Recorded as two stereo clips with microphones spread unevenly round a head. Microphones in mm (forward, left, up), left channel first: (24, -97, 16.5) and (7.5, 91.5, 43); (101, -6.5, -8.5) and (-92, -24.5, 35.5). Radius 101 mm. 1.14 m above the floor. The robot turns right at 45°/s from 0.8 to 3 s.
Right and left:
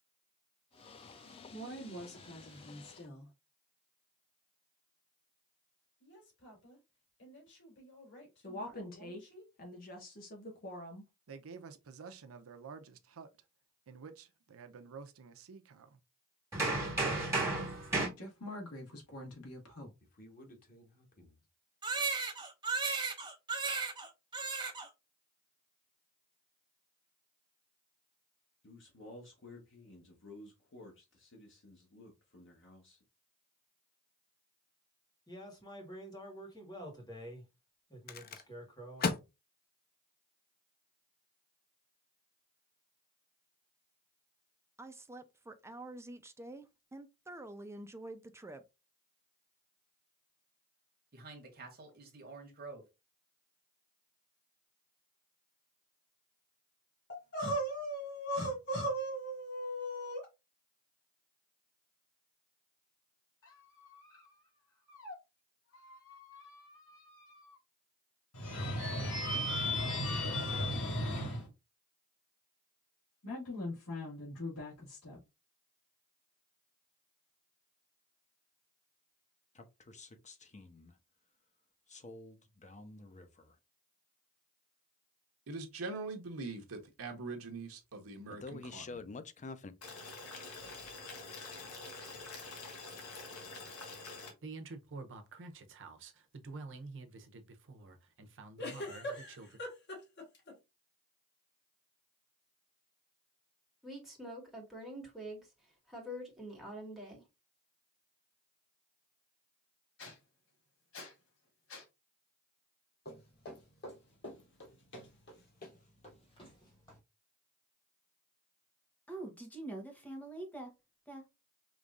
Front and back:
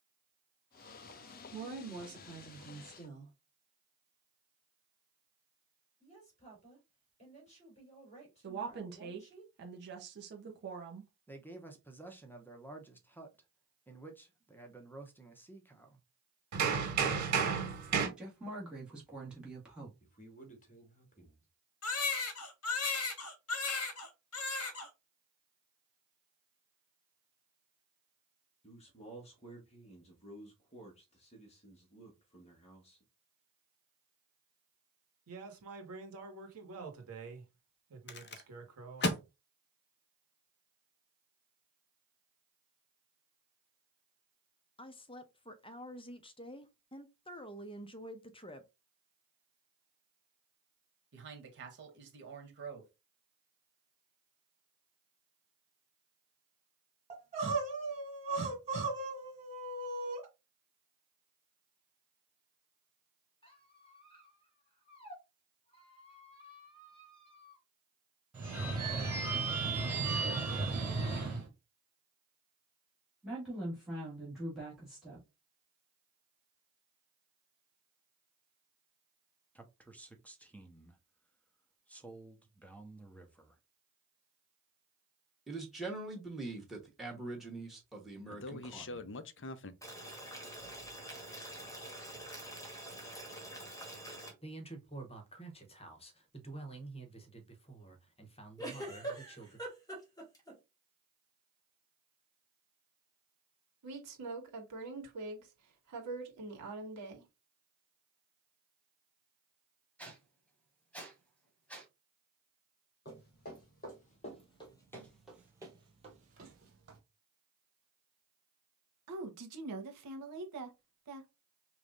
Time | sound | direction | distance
1.5 | a woman speaking | 135° right | 2 m
6.0 | a woman speaking | 55° right | 3 m
8.4 | a woman speaking | 135° right | 0.9 m
11.3 | a man speaking | 80° left | 0.7 m
16.5 | hammering | 175° left | 1.9 m
18.2 | a woman speaking | 90° right | 1.9 m
20.0 | a man speaking | 45° right | 1.5 m
21.8 | a baby crying | 30° left | 0.9 m
28.6 | a man speaking | 55° right | 1.1 m
35.3 | a man speaking | 160° right | 1.6 m
38.1 | a rattle | 40° right | 0.6 m
44.8 | a woman speaking | 15° left | 0.5 m
51.1 | a man speaking | 145° left | 1.4 m
57.1 | crying | 130° right | 1.9 m
63.4 | a squeak | 65° right | 2.5 m
68.3 | a phone ringing | 90° right | 3 m
73.2 | a woman speaking | 85° right | 2 m
79.5 | a man speaking | 60° right | 0.9 m
85.5 | a man speaking | 90° left | 1.0 m
88.3 | a man speaking | 30° right | 0.5 m
89.8 | boiling | 75° right | 1.4 m
94.4 | a man speaking | 65° left | 0.8 m
98.6 | a giggle | 60° right | 1.7 m
103.8 | a woman speaking | 175° right | 1.8 m
110.0 | a whoosh | 90° right | 1.3 m
113.0 | footsteps | 40° right | 2.5 m
119.1 | a woman speaking | 170° right | 1.1 m